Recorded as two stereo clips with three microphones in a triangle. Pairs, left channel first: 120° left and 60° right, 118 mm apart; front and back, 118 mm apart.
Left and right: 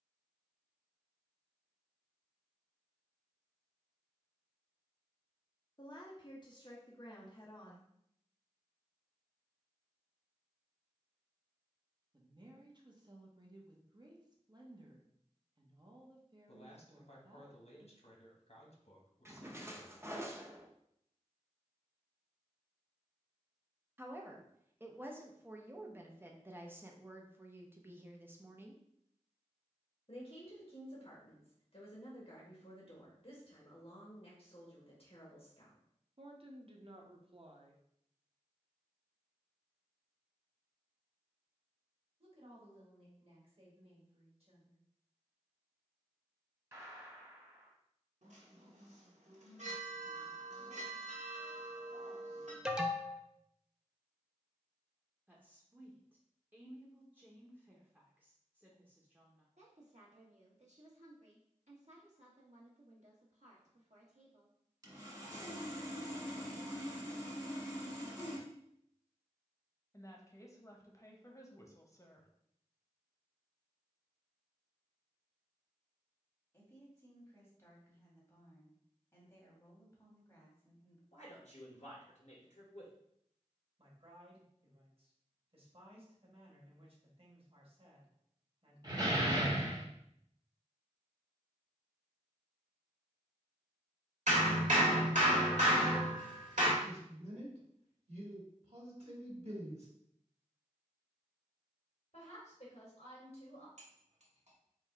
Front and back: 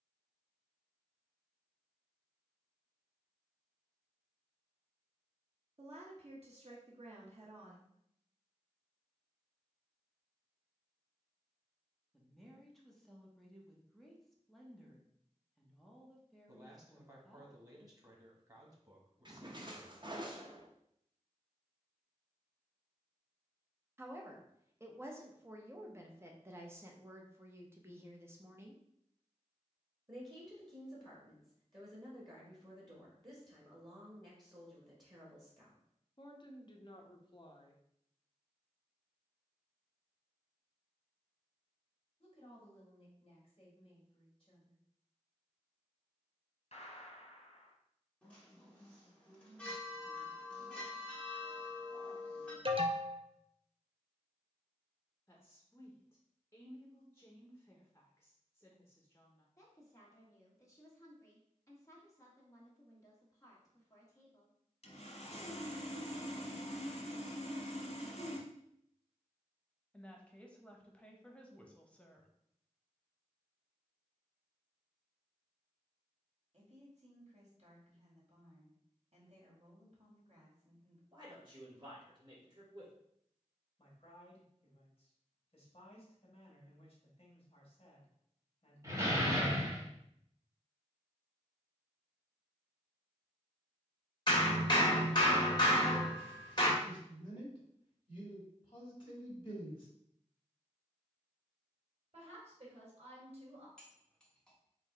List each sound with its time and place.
5.8 s a woman speaking: 165° left, 0.8 m
12.1 s a woman speaking: 85° right, 0.9 m
16.5 s a man speaking: 125° left, 1.4 m
19.2 s a splash: 130° right, 0.7 m
24.0 s a woman speaking: 125° right, 0.7 m
30.1 s a woman speaking: 140° left, 1.3 m
36.2 s a woman speaking: 40° right, 0.7 m
42.2 s a woman speaking: 35° right, 1.8 m
46.7 s a gunshot: 5° left, 1.0 m
48.2 s a chime: 80° right, 1.4 m
52.6 s an alarm: 140° right, 0.6 m
55.3 s a woman speaking: 10° right, 0.8 m
59.6 s a woman speaking: 60° right, 1.5 m
64.8 s sawing: 5° right, 1.3 m
69.9 s a woman speaking: 75° left, 0.8 m
76.5 s a woman speaking: 175° right, 1.9 m
81.1 s a man speaking: 135° left, 2.5 m
83.8 s a man speaking: 30° right, 1.6 m
88.8 s a door slam: 115° right, 1.2 m
94.3 s hammering: 50° right, 1.4 m
96.8 s a man speaking: 45° right, 1.9 m
102.1 s a woman speaking: 145° left, 2.5 m
103.8 s cutlery clinking: 85° right, 1.0 m